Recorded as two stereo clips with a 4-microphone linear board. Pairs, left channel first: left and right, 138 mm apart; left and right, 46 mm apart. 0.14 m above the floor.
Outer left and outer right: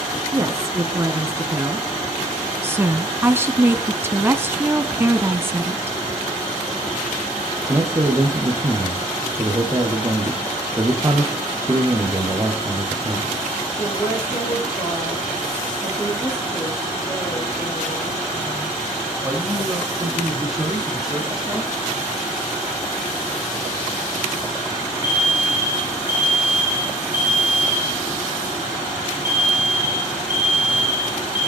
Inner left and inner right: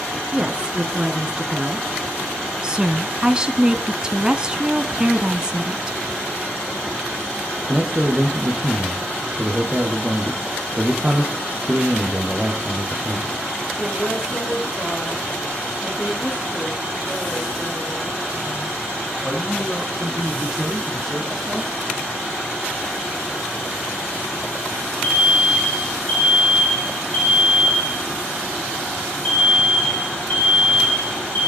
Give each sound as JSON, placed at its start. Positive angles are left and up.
{"t": 0.3, "sound": "a woman speaking", "side_deg": -20, "distance_m": 2.0}
{"t": 2.6, "sound": "a woman speaking", "side_deg": -15, "distance_m": 1.2}
{"t": 7.7, "sound": "a man speaking", "side_deg": -20, "distance_m": 4.0}
{"t": 13.8, "sound": "a woman speaking", "side_deg": 30, "distance_m": 10.0}
{"t": 19.2, "sound": "a man speaking", "side_deg": -5, "distance_m": 7.5}
{"t": 25.0, "sound": "an alarm", "side_deg": 30, "distance_m": 8.5}